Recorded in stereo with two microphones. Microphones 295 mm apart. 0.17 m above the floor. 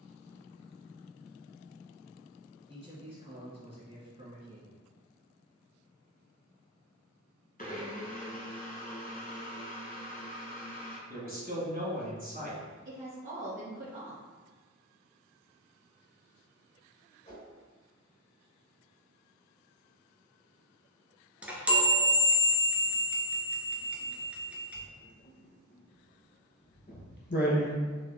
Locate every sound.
2.7 s a man speaking: 20° right (ahead or behind), 1.4 m
7.6 s a blender: 30° left (ahead or behind), 0.9 m
11.1 s a man speaking: 30° right (ahead or behind), 1.4 m
12.8 s a woman speaking: 45° right (ahead or behind), 1.9 m
17.2 s a whoosh: 25° left (ahead or behind), 1.6 m
21.4 s a chime: 5° right (ahead or behind), 0.9 m
24.8 s writing: 40° left (ahead or behind), 1.0 m